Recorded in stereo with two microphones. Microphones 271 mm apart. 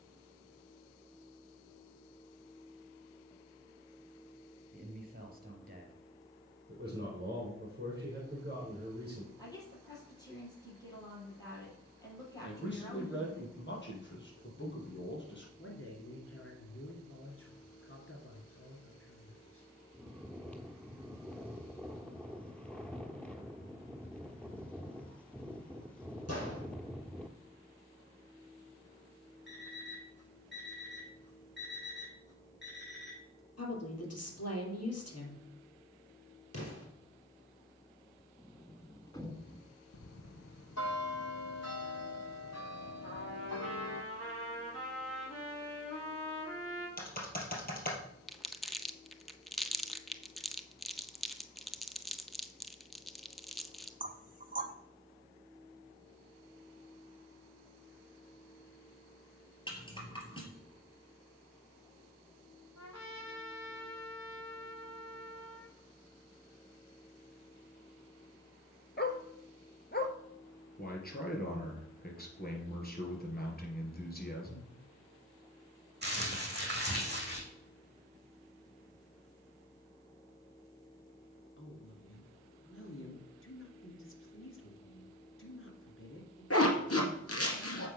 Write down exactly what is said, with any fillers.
The enemy fell stone dead. It was not long before she had forgotten her reason. I guess the Presbyterians could get along without it and look after their own people. I recently read with much interest a book of yours. One day we encountered newly polished roof propped up on tall country ridges. Probably the display amused him. Why, try it on her, exclaimed Mercer with a mounting enthusiasm. Oh, William, William, do not be displeased with me. Do not forbid it.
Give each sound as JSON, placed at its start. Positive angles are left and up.
{"t": 4.7, "sound": "a man speaking", "side_deg": -35, "distance_m": 3.0}
{"t": 6.7, "sound": "a man speaking", "side_deg": -40, "distance_m": 4.5}
{"t": 9.4, "sound": "a woman speaking", "side_deg": 15, "distance_m": 4.5}
{"t": 12.4, "sound": "a man speaking", "side_deg": 45, "distance_m": 3.5}
{"t": 15.6, "sound": "a man speaking", "side_deg": 55, "distance_m": 1.9}
{"t": 19.9, "sound": "snoring", "side_deg": 5, "distance_m": 1.3}
{"t": 26.3, "sound": "a gunshot", "side_deg": 65, "distance_m": 4.5}
{"t": 29.5, "sound": "an alarm clock", "side_deg": 40, "distance_m": 3.5}
{"t": 33.6, "sound": "a woman speaking", "side_deg": 65, "distance_m": 3.0}
{"t": 36.5, "sound": "an explosion", "side_deg": 60, "distance_m": 3.5}
{"t": 38.4, "sound": "a sliding door", "side_deg": 15, "distance_m": 1.8}
{"t": 39.9, "sound": "a bell", "side_deg": 75, "distance_m": 1.0}
{"t": 43.0, "sound": "a trumpet", "side_deg": 50, "distance_m": 5.0}
{"t": 47.0, "sound": "typing on a keyboard", "side_deg": 35, "distance_m": 2.5}
{"t": 48.3, "sound": "crumpling", "side_deg": 0, "distance_m": 0.6}
{"t": 54.0, "sound": "knocking", "side_deg": -30, "distance_m": 0.8}
{"t": 59.7, "sound": "a rattle", "side_deg": 15, "distance_m": 2.5}
{"t": 62.8, "sound": "a trumpet", "side_deg": 80, "distance_m": 1.4}
{"t": 69.0, "sound": "a dog barking", "side_deg": 40, "distance_m": 0.8}
{"t": 70.8, "sound": "a man speaking", "side_deg": 35, "distance_m": 3.0}
{"t": 76.0, "sound": "crumpling", "side_deg": -40, "distance_m": 2.5}
{"t": 81.6, "sound": "a woman speaking", "side_deg": 50, "distance_m": 2.5}
{"t": 86.5, "sound": "a zipper", "side_deg": 60, "distance_m": 1.9}